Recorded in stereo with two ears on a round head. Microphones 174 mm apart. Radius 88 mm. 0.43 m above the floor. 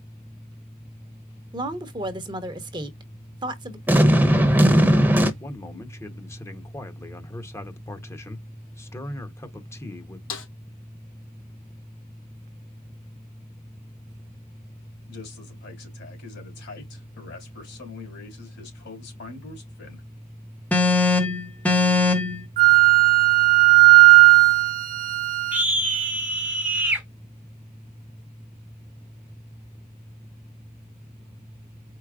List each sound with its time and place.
1.5 s a woman speaking: 20° right (ahead or behind), 0.9 m
3.9 s an explosion: 10° right (ahead or behind), 0.6 m
5.4 s a man speaking: 15° left (ahead or behind), 0.7 m
10.3 s a snare drum: 85° left, 2.5 m
15.1 s a man speaking: 60° left (ahead or behind), 3 m
20.7 s an alarm: 10° left (ahead or behind), 1.0 m
22.6 s a flute: 45° right (ahead or behind), 0.8 m
25.5 s a scream: 10° right (ahead or behind), 1.3 m